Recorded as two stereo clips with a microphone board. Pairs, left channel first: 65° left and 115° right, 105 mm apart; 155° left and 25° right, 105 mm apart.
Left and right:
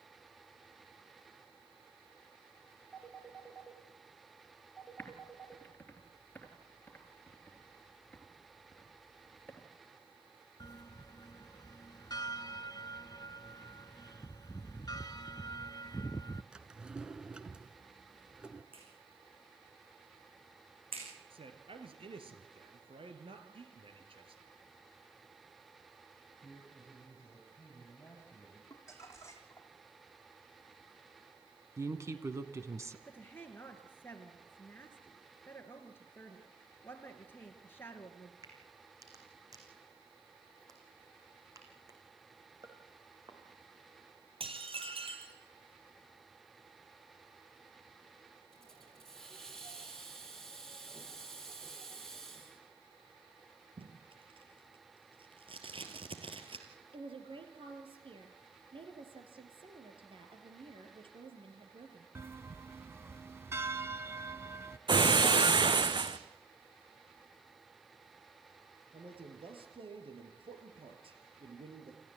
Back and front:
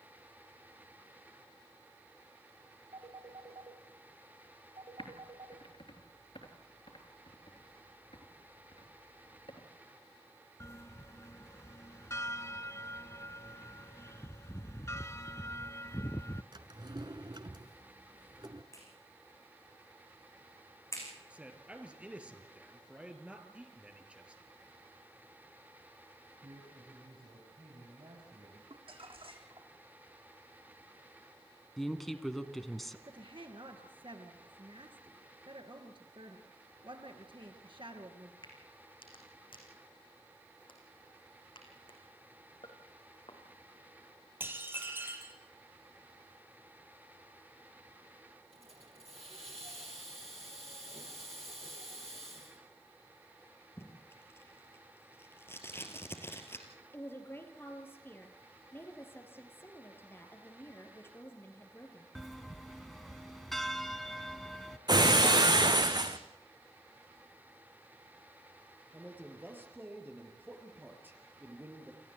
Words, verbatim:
Said I was innocent then, for I had not eaten any just The innkeeper looked at himself. But to hang on to seven is nasty. Better only to thirty. One might retain a shadow of liberty. It was a great hollow sphere, made of a substance similar to that of the mirror which Rosamund had broken. Hamilton thus played an important part in winning the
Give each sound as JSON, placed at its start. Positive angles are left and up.
{"t": 2.9, "sound": "a phone ringing", "azimuth_deg": -30, "distance_m": 4.0}
{"t": 5.0, "sound": "typing on a keyboard", "azimuth_deg": 140, "distance_m": 2.5}
{"t": 10.6, "sound": "a bell", "azimuth_deg": 105, "distance_m": 0.5}
{"t": 16.5, "sound": "a drawer", "azimuth_deg": -35, "distance_m": 1.2}
{"t": 18.7, "sound": "a clap", "azimuth_deg": -140, "distance_m": 7.0}
{"t": 21.3, "sound": "a man speaking", "azimuth_deg": -100, "distance_m": 2.0}
{"t": 26.4, "sound": "a man speaking", "azimuth_deg": 5, "distance_m": 5.0}
{"t": 28.7, "sound": "crumpling", "azimuth_deg": 5, "distance_m": 3.5}
{"t": 31.8, "sound": "a woman speaking", "azimuth_deg": -115, "distance_m": 1.3}
{"t": 33.1, "sound": "a woman speaking", "azimuth_deg": 0, "distance_m": 2.5}
{"t": 38.4, "sound": "a crack", "azimuth_deg": -165, "distance_m": 4.0}
{"t": 44.4, "sound": "dishes clattering", "azimuth_deg": -90, "distance_m": 3.0}
{"t": 48.5, "sound": "a hiss", "azimuth_deg": -20, "distance_m": 5.5}
{"t": 53.8, "sound": "tape being pulled", "azimuth_deg": -135, "distance_m": 2.5}
{"t": 56.9, "sound": "a woman speaking", "azimuth_deg": -135, "distance_m": 3.5}
{"t": 62.1, "sound": "a bell", "azimuth_deg": -115, "distance_m": 0.8}
{"t": 64.9, "sound": "breaking glass", "azimuth_deg": -70, "distance_m": 1.5}
{"t": 68.9, "sound": "a man speaking", "azimuth_deg": -90, "distance_m": 3.5}